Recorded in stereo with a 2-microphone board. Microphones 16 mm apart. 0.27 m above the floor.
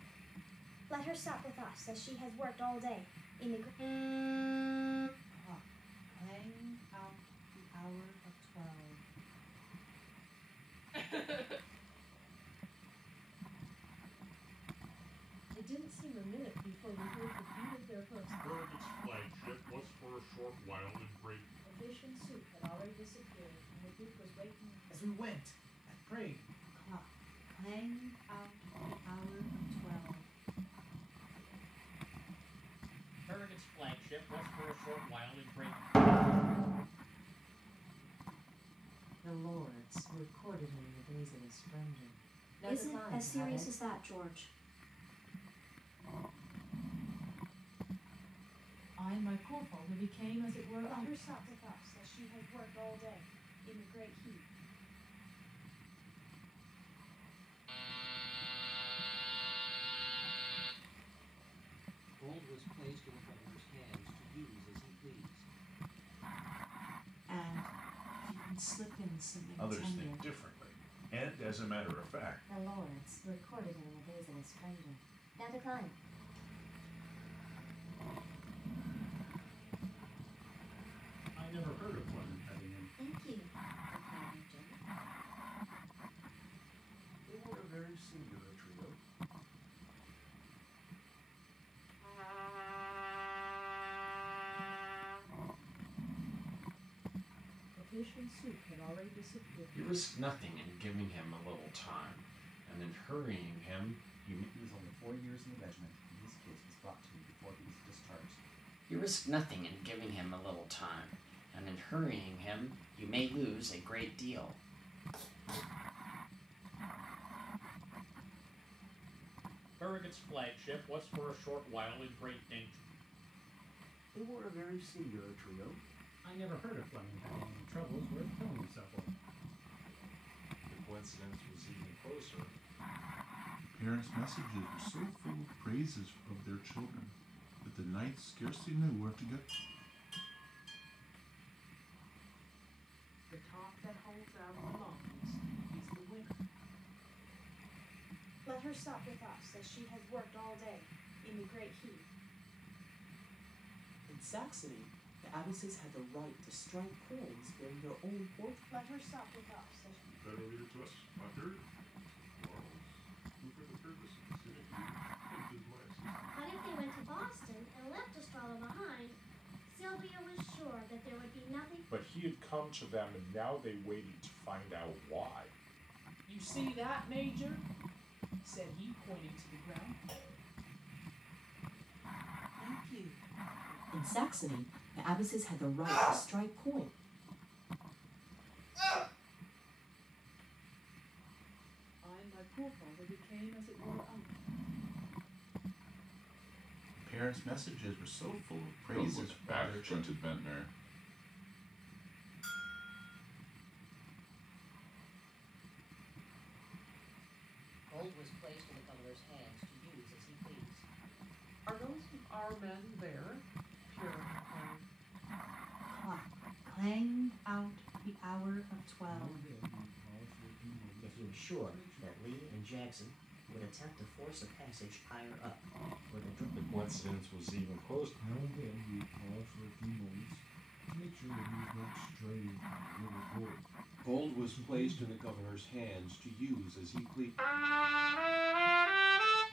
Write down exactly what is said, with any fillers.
Let her sup with us, as she has worked all day in the... Clock, playing out the hour of twelve. It didn't seem a minute before we heard the beat of their hoofs. Burden's flagship was for a short while in great... The fish and soup had already disappeared, and the group was waiting. As we went, I prayed. Clock, playing out the hour of twelve. Burden's flagship was for a short while in great... The lords were courted him in the days of his splendor. Is it as serious as that, George? I and my poor-father became, as it were, Let her sup with us, as she had worked all day in the great heat. Gold was placed in the governor's hands to use as he pleased. And you can slip in some Others tenure. Think differently. And, as a matter of fact, the lords recorded him in the days of his splendor. Now decline. I never heard of one having him. Thank you. They were a very singular trio. The fish and soup had already disappeared. You risked nothing in giving him a little time, and then hurrying him. He was only four years in the regiment, and his case was brought to me before he was discharged. You risked nothing in giving him a little time, and in hurrying him, you may lose a great deal. Burden's flagship was for a short while in great danger. They were a very singular trio. I never heard of Fleming having any troubles worth killing himself with. The coincidence was even closer. Parents' messages were so full of praises of their children that the knights scarcely knew where to get them. The talk that holds out the longest is the winner. Let her sup with us, as she has worked all day in the great heat. In Saxony, the abbesses had the right to strike coins during their own port. Let her sup with us, as she... Better leave it to us, my third. Who for the purpose of the city is my assistant. But if they went to Boston and left Estrella behind, Sylvia was sure that there would be nothing. But he had come to them, and now they waited to find out why. You see that, Major? Said he, pointing to the ground. Thank you. In Saxony, the abbesses had the right ah! to strike coin. Ah! I and my poor father became, as it were, out. Parents' messages were so full of praises for their children. Ventnor. Gold was placed in the governor's hands to use as he pleased. Are those our men there? Pure and clock clanged out the hour of twelve. If you were sure that Lee and Jackson would attempt to force a passage higher up, where the, the coincidence was even closer. Now and then we would pause for a few moments to make sure that we would not stray from the gold. Gold was placed in the governor's hands to use as he pleased.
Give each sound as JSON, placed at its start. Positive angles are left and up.
{"t": 0.9, "sound": "a woman speaking", "side_deg": -25, "distance_m": 1.0}
{"t": 3.8, "sound": "a violin", "side_deg": 65, "distance_m": 0.5}
{"t": 5.2, "sound": "a woman speaking", "side_deg": 45, "distance_m": 1.5}
{"t": 10.9, "sound": "laughter", "side_deg": 30, "distance_m": 1.4}
{"t": 15.5, "sound": "a woman speaking", "side_deg": -40, "distance_m": 1.5}
{"t": 18.4, "sound": "a man speaking", "side_deg": 45, "distance_m": 2.0}
{"t": 21.6, "sound": "a woman speaking", "side_deg": 15, "distance_m": 0.9}
{"t": 24.9, "sound": "a man speaking", "side_deg": 25, "distance_m": 1.0}
{"t": 26.6, "sound": "a woman speaking", "side_deg": 35, "distance_m": 1.8}
{"t": 33.3, "sound": "a man speaking", "side_deg": -40, "distance_m": 1.7}
{"t": 35.9, "sound": "a door slam", "side_deg": 25, "distance_m": 0.7}
{"t": 39.2, "sound": "a woman speaking", "side_deg": 50, "distance_m": 1.5}
{"t": 42.7, "sound": "a woman speaking", "side_deg": 65, "distance_m": 2.0}
{"t": 49.0, "sound": "a woman speaking", "side_deg": -40, "distance_m": 1.6}
{"t": 50.9, "sound": "a woman speaking", "side_deg": 40, "distance_m": 1.4}
{"t": 57.7, "sound": "a buzzer", "side_deg": 55, "distance_m": 0.7}
{"t": 62.2, "sound": "a man speaking", "side_deg": 45, "distance_m": 2.0}
{"t": 67.3, "sound": "a woman speaking", "side_deg": 60, "distance_m": 2.0}
{"t": 69.6, "sound": "a man speaking", "side_deg": 20, "distance_m": 0.9}
{"t": 72.5, "sound": "a woman speaking", "side_deg": -25, "distance_m": 1.9}
{"t": 76.0, "sound": "a microwave", "side_deg": 40, "distance_m": 0.9}
{"t": 81.4, "sound": "a man speaking", "side_deg": 60, "distance_m": 2.0}
{"t": 83.0, "sound": "a woman speaking", "side_deg": 20, "distance_m": 1.4}
{"t": 87.3, "sound": "a man speaking", "side_deg": 25, "distance_m": 1.5}
{"t": 92.0, "sound": "a trumpet", "side_deg": 65, "distance_m": 2.0}
{"t": 97.8, "sound": "a woman speaking", "side_deg": 30, "distance_m": 1.3}
{"t": 99.7, "sound": "a man speaking", "side_deg": -25, "distance_m": 1.6}
{"t": 104.5, "sound": "a man speaking", "side_deg": -45, "distance_m": 1.5}
{"t": 108.9, "sound": "a man speaking", "side_deg": -5, "distance_m": 1.1}
{"t": 115.1, "sound": "writing", "side_deg": 30, "distance_m": 0.8}
{"t": 119.8, "sound": "a man speaking", "side_deg": -10, "distance_m": 0.9}
{"t": 124.1, "sound": "a man speaking", "side_deg": -10, "distance_m": 1.5}
{"t": 126.2, "sound": "a man speaking", "side_deg": 50, "distance_m": 2.5}
{"t": 130.7, "sound": "a man speaking", "side_deg": -35, "distance_m": 1.1}
{"t": 133.6, "sound": "a man speaking", "side_deg": 55, "distance_m": 2.5}
{"t": 139.5, "sound": "a chime", "side_deg": -15, "distance_m": 1.8}
{"t": 143.3, "sound": "a woman speaking", "side_deg": 50, "distance_m": 2.5}
{"t": 148.5, "sound": "a woman speaking", "side_deg": 20, "distance_m": 0.9}
{"t": 154.1, "sound": "a woman speaking", "side_deg": -20, "distance_m": 1.0}
{"t": 158.7, "sound": "a woman speaking", "side_deg": -35, "distance_m": 1.8}
{"t": 160.1, "sound": "a man speaking", "side_deg": 0, "distance_m": 1.8}
{"t": 166.3, "sound": "a woman speaking", "side_deg": 55, "distance_m": 2.0}
{"t": 171.9, "sound": "a man speaking", "side_deg": -15, "distance_m": 0.9}
{"t": 176.3, "sound": "a woman speaking", "side_deg": -5, "distance_m": 1.0}
{"t": 180.1, "sound": "a clunk", "side_deg": 40, "distance_m": 1.6}
{"t": 182.6, "sound": "a woman speaking", "side_deg": -10, "distance_m": 1.3}
{"t": 183.9, "sound": "a woman speaking", "side_deg": -35, "distance_m": 1.7}
{"t": 185.8, "sound": "a shout", "side_deg": 10, "distance_m": 1.5}
{"t": 192.0, "sound": "a woman speaking", "side_deg": 10, "distance_m": 1.0}
{"t": 197.0, "sound": "a man speaking", "side_deg": -40, "distance_m": 1.2}
{"t": 198.9, "sound": "a man speaking", "side_deg": 40, "distance_m": 1.5}
{"t": 202.4, "sound": "a bell", "side_deg": 45, "distance_m": 2.5}
{"t": 207.9, "sound": "a man speaking", "side_deg": -35, "distance_m": 1.2}
{"t": 211.7, "sound": "a woman speaking", "side_deg": 20, "distance_m": 1.2}
{"t": 215.8, "sound": "a woman speaking", "side_deg": -20, "distance_m": 1.4}
{"t": 219.1, "sound": "a man speaking", "side_deg": -20, "distance_m": 2.0}
{"t": 221.0, "sound": "a man speaking", "side_deg": -15, "distance_m": 1.3}
{"t": 226.6, "sound": "a man speaking", "side_deg": -15, "distance_m": 1.1}
{"t": 228.2, "sound": "a man speaking", "side_deg": 55, "distance_m": 2.5}
{"t": 234.0, "sound": "a man speaking", "side_deg": 55, "distance_m": 1.7}
{"t": 237.4, "sound": "a trumpet", "side_deg": 0, "distance_m": 0.5}